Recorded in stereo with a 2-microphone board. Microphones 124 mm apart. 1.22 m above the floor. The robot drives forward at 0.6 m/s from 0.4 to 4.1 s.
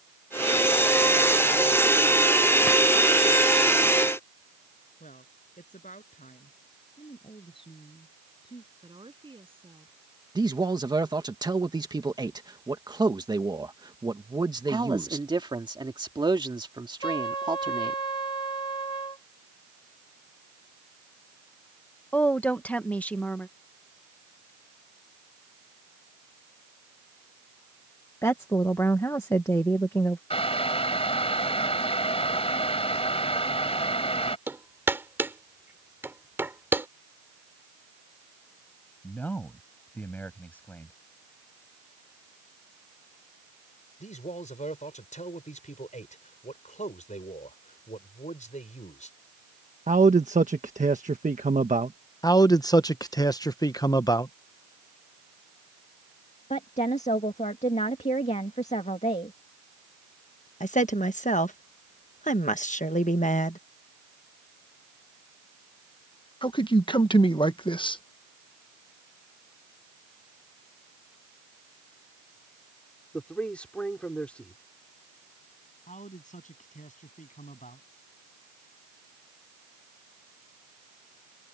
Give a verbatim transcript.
Well, it's about time. An oldest man. But Orpheus said, these walls of earth ought to tell what these people ate, what clothes they wore, what woods they Palace used. Indifference and explosions from stream alternate. Oh, don't tempt me, she murmured. That's the little brown house, said Davy, looking over. No, the American exclaimed. These walls of earth ought to tell what these people ate, what clothes they wore, what woods they used. How did such a catastrophe come about? How did such a catastrophe come about? But Dennis Oglethorpe did not appear again for several days. I said to myself, I must surely be mad. How could you come to me like this? The three sprang from their seats. How did such a catastrophe come about?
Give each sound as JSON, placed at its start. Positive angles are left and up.
{"t": 5.0, "sound": "a woman speaking", "side_deg": 80}
{"t": 7.0, "sound": "a woman speaking", "side_deg": 40}
{"t": 8.8, "sound": "a woman speaking", "side_deg": -45}
{"t": 10.3, "sound": "a man speaking", "side_deg": -35}
{"t": 14.7, "sound": "a man speaking", "side_deg": -35}
{"t": 17.0, "sound": "a trumpet", "side_deg": 45}
{"t": 22.1, "sound": "a woman speaking", "side_deg": 10}
{"t": 28.2, "sound": "a woman speaking", "side_deg": 25}
{"t": 30.3, "sound": "boiling", "side_deg": 50}
{"t": 34.5, "sound": "hammering", "side_deg": -15}
{"t": 39.0, "sound": "a man speaking", "side_deg": 15}
{"t": 44.0, "sound": "a man speaking", "side_deg": 70}
{"t": 49.9, "sound": "a man speaking", "side_deg": -75}
{"t": 52.2, "sound": "a man speaking", "side_deg": 30}
{"t": 56.5, "sound": "a woman speaking", "side_deg": 60}
{"t": 60.6, "sound": "a woman speaking", "side_deg": 75}
{"t": 66.4, "sound": "a man speaking", "side_deg": 40}
{"t": 73.1, "sound": "a man speaking", "side_deg": 10}
{"t": 75.9, "sound": "a man speaking", "side_deg": 80}